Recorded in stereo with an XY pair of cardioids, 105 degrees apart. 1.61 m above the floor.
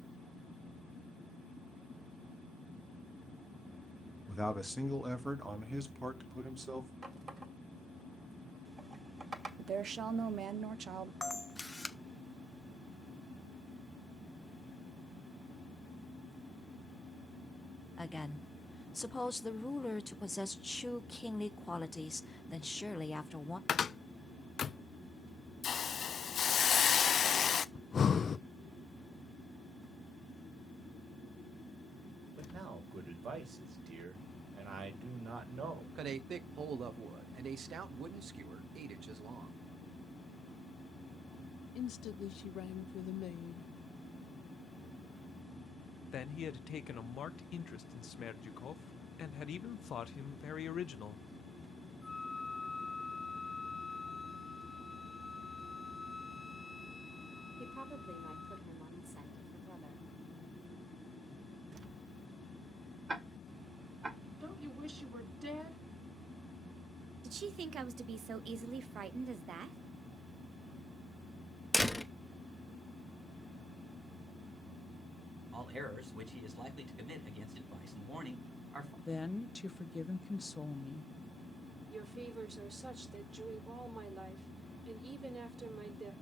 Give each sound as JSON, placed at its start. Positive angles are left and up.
{"t": 4.3, "sound": "a man speaking", "azimuth_deg": 10, "distance_m": 1.0}
{"t": 7.0, "sound": "a running tap", "azimuth_deg": -35, "distance_m": 2.0}
{"t": 9.6, "sound": "a woman speaking", "azimuth_deg": -60, "distance_m": 0.7}
{"t": 11.2, "sound": "a camera shutter", "azimuth_deg": 5, "distance_m": 0.8}
{"t": 18.0, "sound": "a woman speaking", "azimuth_deg": 5, "distance_m": 0.8}
{"t": 23.7, "sound": "a cupboard door", "azimuth_deg": 45, "distance_m": 0.5}
{"t": 25.6, "sound": "a hiss", "azimuth_deg": 45, "distance_m": 0.6}
{"t": 27.8, "sound": "breathing", "azimuth_deg": 35, "distance_m": 0.7}
{"t": 32.4, "sound": "a man speaking", "azimuth_deg": -60, "distance_m": 1.8}
{"t": 36.0, "sound": "a man speaking", "azimuth_deg": -60, "distance_m": 0.8}
{"t": 41.8, "sound": "a woman speaking", "azimuth_deg": 65, "distance_m": 0.6}
{"t": 46.1, "sound": "a man speaking", "azimuth_deg": 55, "distance_m": 0.7}
{"t": 52.0, "sound": "a flute", "azimuth_deg": -5, "distance_m": 0.9}
{"t": 57.6, "sound": "a woman speaking", "azimuth_deg": -35, "distance_m": 2.0}
{"t": 63.1, "sound": "ticking", "azimuth_deg": -25, "distance_m": 1.8}
{"t": 64.4, "sound": "a woman speaking", "azimuth_deg": -35, "distance_m": 2.5}
{"t": 67.2, "sound": "a woman speaking", "azimuth_deg": -65, "distance_m": 0.7}
{"t": 71.7, "sound": "a door slam", "azimuth_deg": 0, "distance_m": 1.1}
{"t": 75.5, "sound": "a man speaking", "azimuth_deg": -30, "distance_m": 2.5}
{"t": 79.0, "sound": "a woman speaking", "azimuth_deg": 10, "distance_m": 0.8}
{"t": 81.9, "sound": "a woman speaking", "azimuth_deg": -40, "distance_m": 2.0}